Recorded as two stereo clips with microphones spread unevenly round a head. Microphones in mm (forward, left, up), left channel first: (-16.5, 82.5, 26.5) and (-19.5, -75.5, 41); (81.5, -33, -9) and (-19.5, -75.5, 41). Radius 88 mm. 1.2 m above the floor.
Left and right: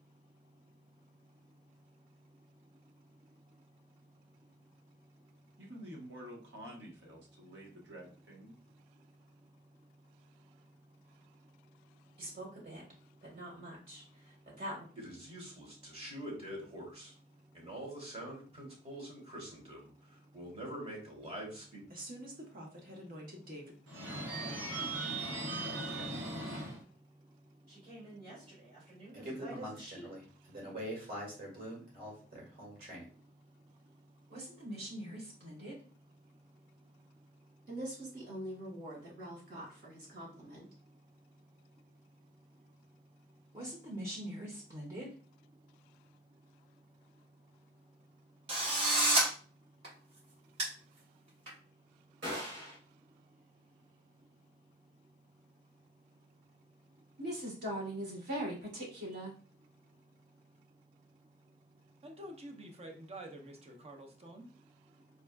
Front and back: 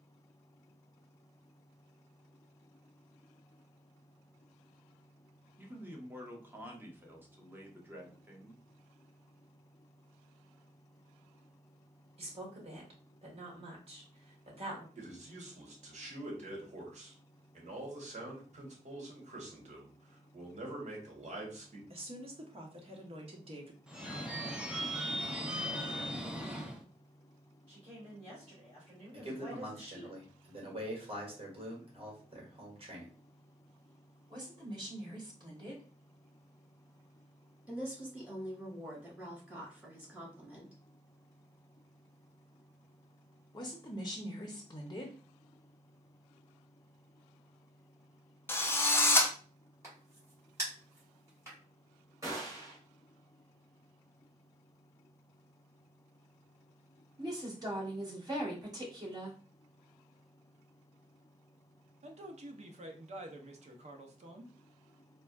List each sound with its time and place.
5.6 s a man speaking: 80° right, 1.1 m
12.2 s a woman speaking: 120° right, 1.8 m
14.9 s a man speaking: 140° right, 1.4 m
21.9 s a woman speaking: 115° right, 1.1 m
23.9 s a phone ringing: 80° right, 0.7 m
27.7 s a woman speaking: 115° right, 1.8 m
29.1 s a man speaking: 115° right, 1.6 m
34.3 s a woman speaking: 105° right, 2 m
37.7 s a woman speaking: 75° right, 2 m
43.5 s a woman speaking: 30° right, 0.7 m
48.5 s a drill: 70° right, 0.6 m
49.8 s a crack: 100° right, 2 m
52.2 s a gunshot: 100° right, 1.3 m
57.2 s a woman speaking: 100° right, 2 m
62.0 s a man speaking: 130° right, 0.6 m